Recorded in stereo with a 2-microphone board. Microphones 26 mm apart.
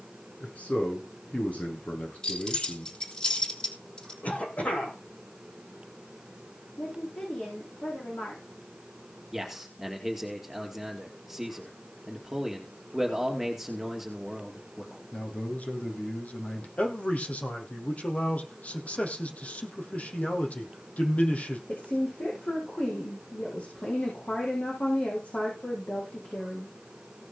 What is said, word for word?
If so, he was in for an explanation. Missus Vivian further remarked. Yes, and at his age, Alexander, Caesar, and Napoleon, who have all made some noise in the world, were... Now those are the views and ideas. Every society which allows successes to superficiality diminishes. It seemed fit for a queen, yet was plain and quiet enough on the outside for a dove to carry.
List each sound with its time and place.
0.4 s a man speaking: 70° left (ahead or behind), 9.5 m
2.2 s keys jangling: 35° left (ahead or behind), 3 m
4.2 s a cough: 75° left (ahead or behind), 6 m
6.8 s a woman speaking: 75° left (ahead or behind), 8 m
9.3 s a man speaking: 10° right (ahead or behind), 2.5 m
15.1 s a man speaking: 70° left (ahead or behind), 5 m
16.8 s a man speaking: 65° left (ahead or behind), 3 m
21.7 s a woman speaking: 70° left (ahead or behind), 5.5 m